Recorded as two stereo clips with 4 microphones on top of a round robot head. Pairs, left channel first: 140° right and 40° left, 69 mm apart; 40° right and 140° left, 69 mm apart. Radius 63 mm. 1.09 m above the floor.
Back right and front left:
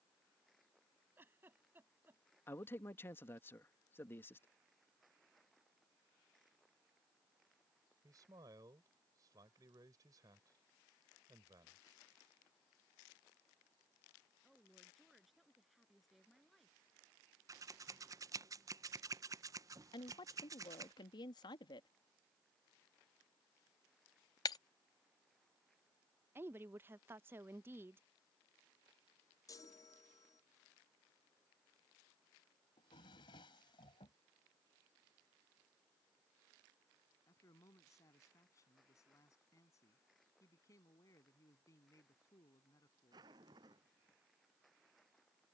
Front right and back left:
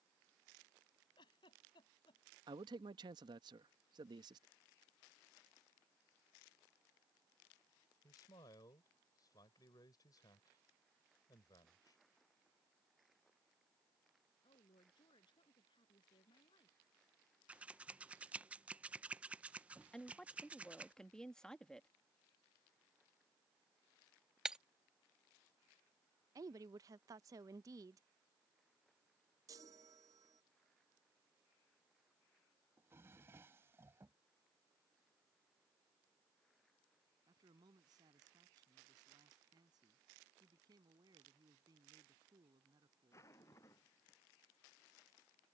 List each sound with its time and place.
1.2 s a giggle: 25° right
2.5 s a man speaking: 160° left
8.0 s a man speaking: straight ahead
14.4 s a woman speaking: 50° right
17.5 s scissors: 70° left
19.9 s a woman speaking: 120° right
24.4 s breaking glass: 145° right
26.4 s a woman speaking: 100° left
29.5 s a chime: straight behind
32.8 s a drawer: 160° right
37.3 s a man speaking: 175° left
43.1 s a zipper: 10° left